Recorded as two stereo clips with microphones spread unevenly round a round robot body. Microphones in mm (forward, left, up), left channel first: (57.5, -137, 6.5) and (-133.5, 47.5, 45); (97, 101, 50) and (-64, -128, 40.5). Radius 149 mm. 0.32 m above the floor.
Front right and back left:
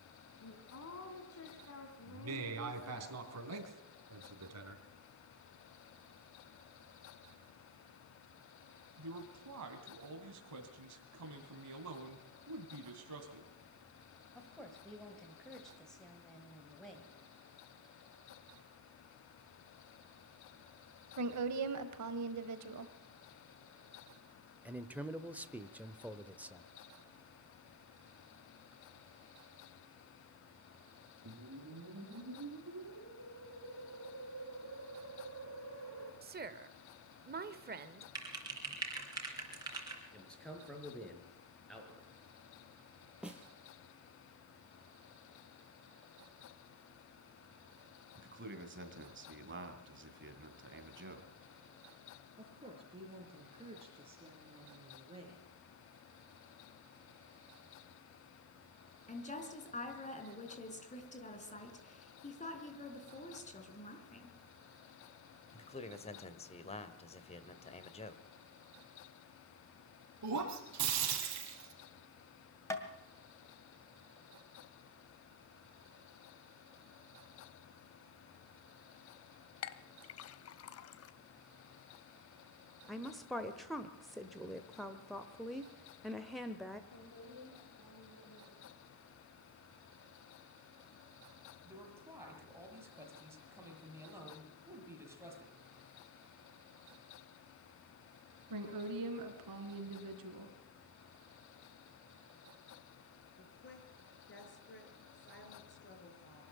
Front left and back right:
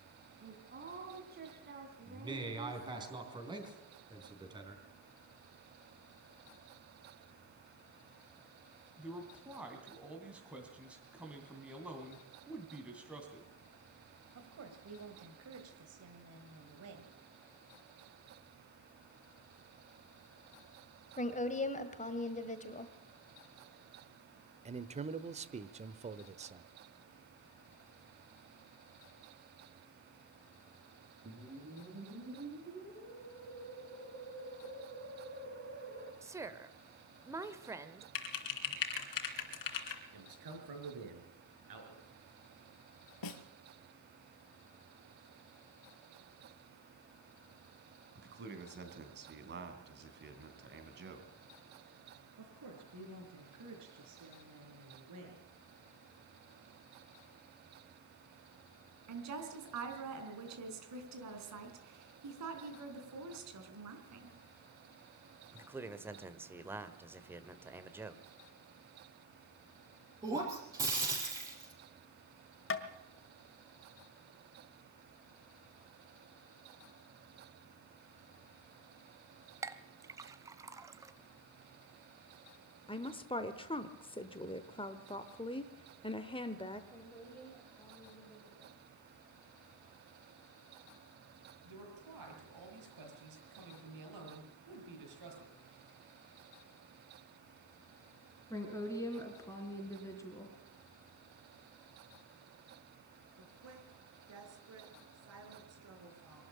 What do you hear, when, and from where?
0.4 s a woman speaking: 70° right, 3 m
2.1 s a man speaking: 160° left, 4 m
9.0 s a man speaking: 150° left, 2.5 m
14.3 s a woman speaking: 125° right, 2.5 m
21.2 s a woman speaking: 115° left, 1.8 m
24.6 s a man speaking: 130° right, 1.0 m
31.2 s a whoosh: 175° left, 5 m
36.2 s a woman speaking: 165° left, 1.2 m
38.1 s typing on a keyboard: 55° left, 3 m
40.1 s a man speaking: 130° right, 5 m
43.2 s a snare drum: 50° left, 1.6 m
48.1 s a man speaking: 175° right, 3 m
52.4 s a woman speaking: 155° right, 4.5 m
59.1 s a woman speaking: 105° right, 4 m
65.5 s a man speaking: 55° right, 1.5 m
70.2 s breaking glass: 155° left, 4.5 m
72.7 s tapping: 25° left, 1.8 m
79.6 s a clink: 50° right, 1.0 m
82.9 s a woman speaking: 20° left, 1.1 m
86.9 s a woman speaking: 30° right, 7.5 m
91.6 s a man speaking: 145° right, 7 m
98.5 s a woman speaking: 135° left, 4 m
103.4 s a woman speaking: 90° right, 5.5 m